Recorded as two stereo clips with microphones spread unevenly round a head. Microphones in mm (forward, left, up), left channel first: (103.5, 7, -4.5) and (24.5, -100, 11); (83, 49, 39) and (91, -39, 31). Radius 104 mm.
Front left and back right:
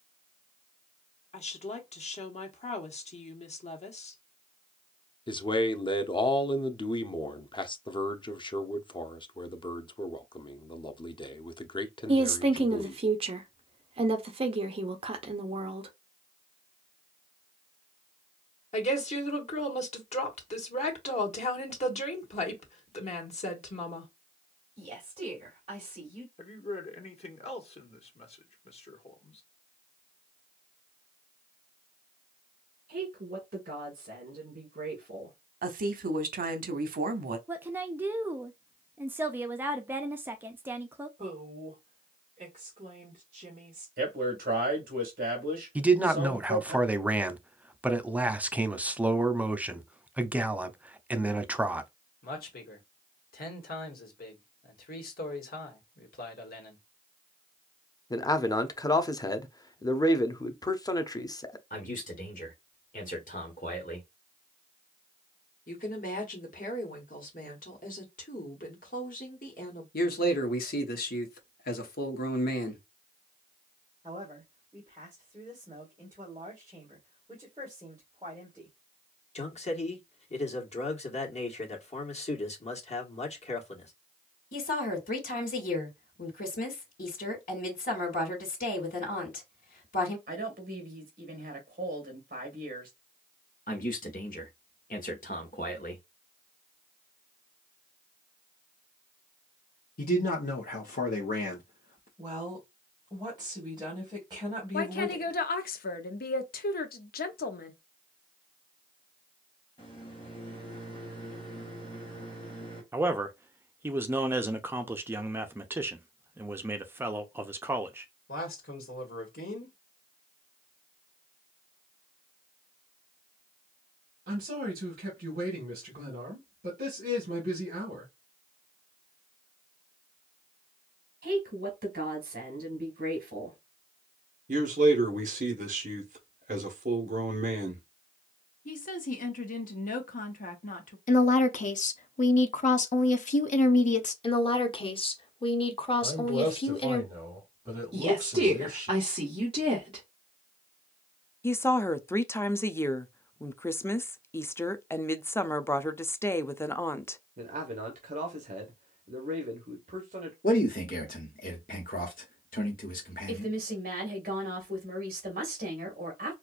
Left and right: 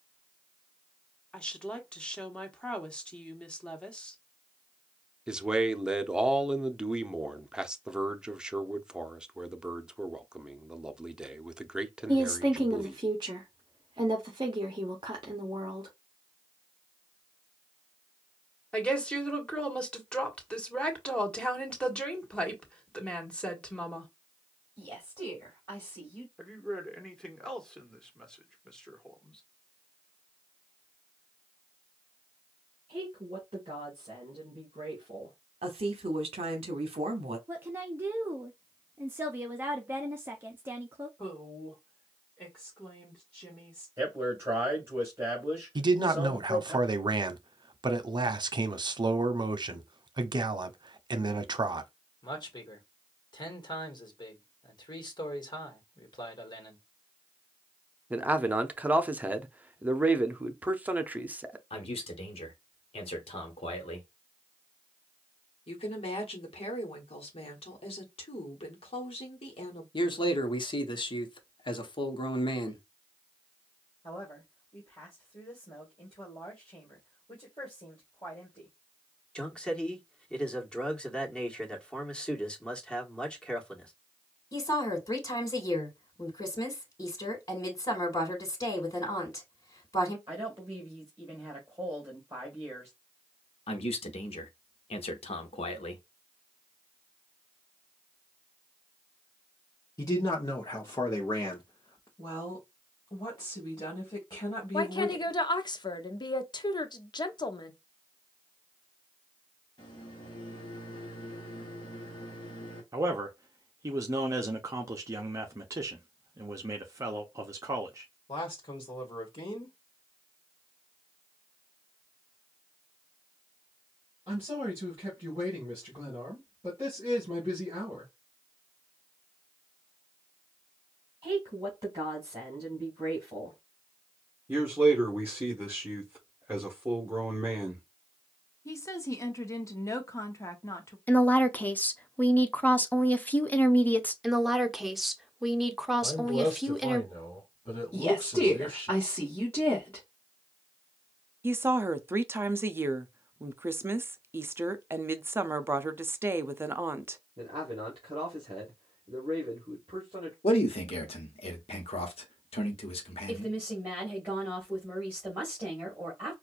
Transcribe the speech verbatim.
I should like to show my prowess to you, Miss Levis. His way led all in the dewy morn past the verge of Sherwood Forest, where the birds were welcoming the lovely day with a great and He is thinking jubilee. Of the future, and of the figure he will cut in the world. I guess your little girl must have dropped this rag doll down into the drain pipe, the man said to Mama. Yes, dear, I see you. Have you read anything else in this message, Mister Holmes? Take what the gods send and be grateful. A thief who was trying to reform what? What can I do? And Sylvia was out of bed in a second, standing close. Oh, exclaimed Jimmy's. Hitler tried to establish... He did not note how far they ran, but at last came a slower motion, a gallop, and then a trot. Much bigger. Ten times as big, and three stories high, replied Olenin. Then Avenant cut off his head, and the raven who had perched on a tree said, I'm used to danger, answered Tom quietly. You can imagine the periwinkle's mantle as a tube enclosing the animal. Years later, we see this youth as a full-grown man. However, we passed through the smoke into a large chamber, which at first seemed quite empty. Junk, said he, it is of drugs of that nature that pharmaceutists must have much carefulness. He saw her three times a year, when Christmas, Easter, and midsummer brought her to stay with an aunt. Brought him... I don't believe he's even had a cold in five years. I'm used to danger, answered Tom quietly. He did not note how far they ran. Well, what's to be done if it cannot be... Why avoided? Can't he go to Oxford and be a tutor to gentlemen? However, he was known as an accomplished young mathematician and was made a fellow of his college. Last comes the liver of game. I'm sorry to have kept you waiting, Mister Glenarm, but this is my busy hour. Take what the gods send and be grateful. Years later, we see this youth as a full-grown man. He says he entered into no contract not to... In the latter case, we need cross only a few intermediates. In the latter case, we need cross I'm only a few inter... I know, but it yes, looks dear, as if she... I see you did. He saw her three times a year, when Christmas, Easter, and midsummer brought her to stay with an aunt. Then Avenant cut off his head, and the raven who had perched on it... What do you think, Ayrton? added Pencroft, turning to his companion. If the missing man had gone off with Maurice the Mustanger, or after...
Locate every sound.
1.3 s a woman speaking: 20° left, 1.3 m
5.3 s a man speaking: straight ahead, 0.8 m
12.1 s a woman speaking: 135° right, 0.7 m
18.7 s a woman speaking: 20° left, 1.6 m
24.8 s a woman speaking: 175° left, 2.5 m
26.4 s a man speaking: 15° left, 1.5 m
32.9 s a woman speaking: 145° right, 1.8 m
35.6 s a woman speaking: 120° right, 0.9 m
37.5 s a woman speaking: 130° right, 0.6 m
41.2 s a woman speaking: straight behind, 1.8 m
44.0 s a man speaking: 165° right, 2 m
45.8 s a man speaking: 45° right, 0.8 m
52.2 s a man speaking: 60° left, 1.5 m
58.1 s a man speaking: 10° right, 0.8 m
61.7 s a man speaking: 110° left, 1.2 m
65.7 s a woman speaking: 105° left, 1.1 m
69.9 s a man speaking: 75° left, 1.1 m
74.0 s a man speaking: 160° left, 1.9 m
79.3 s a man speaking: 20° left, 1.5 m
84.5 s a woman speaking: 55° left, 2 m
90.3 s a woman speaking: 160° right, 1.7 m
93.7 s a man speaking: 110° left, 0.8 m
100.0 s a man speaking: 45° left, 1.1 m
102.2 s a woman speaking: 160° left, 2.0 m
104.7 s a woman speaking: 60° left, 0.8 m
109.8 s a microwave: 115° left, 1.1 m
112.9 s a man speaking: 95° right, 0.6 m
118.3 s a man speaking: 70° left, 1.4 m
124.3 s a man speaking: 155° right, 1.8 m
131.2 s a woman speaking: 160° right, 2 m
134.5 s a man speaking: 165° right, 1.2 m
138.7 s a woman speaking: 45° left, 1.2 m
141.1 s a woman speaking: 25° left, 0.7 m
144.2 s a woman speaking: 5° left, 1.1 m
146.0 s a man speaking: 160° left, 2.5 m
147.9 s a woman speaking: 175° left, 1.8 m
151.4 s a woman speaking: 20° right, 0.6 m
157.4 s a man speaking: 150° right, 1.1 m
160.4 s a man speaking: 110° left, 1.0 m
163.3 s a woman speaking: 165° right, 2 m